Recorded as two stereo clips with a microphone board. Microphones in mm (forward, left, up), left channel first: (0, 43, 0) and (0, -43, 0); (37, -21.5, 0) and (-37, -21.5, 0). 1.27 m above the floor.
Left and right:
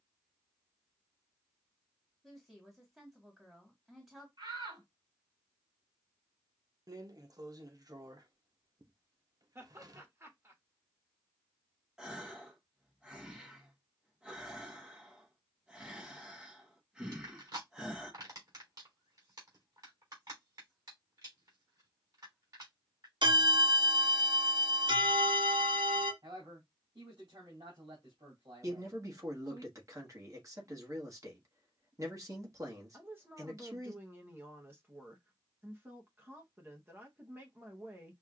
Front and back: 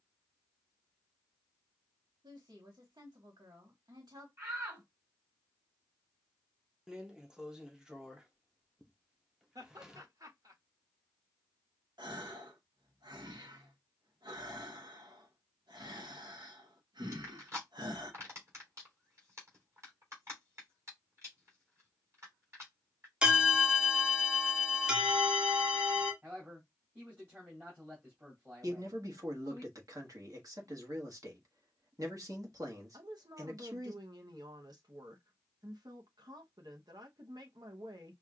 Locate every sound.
2.2 s a woman speaking: 175° right, 1.4 m
4.4 s a shout: 125° right, 4.5 m
6.9 s a drawer: 100° right, 0.7 m
9.6 s laughter: 150° right, 1.4 m
12.0 s a gasp: 170° right, 0.9 m
17.1 s crushing: 130° right, 3.5 m
23.2 s a bell: 105° right, 0.8 m
26.2 s a man speaking: 110° right, 2.5 m
28.6 s a man speaking: 140° right, 1.3 m
32.9 s a woman speaking: 155° right, 0.9 m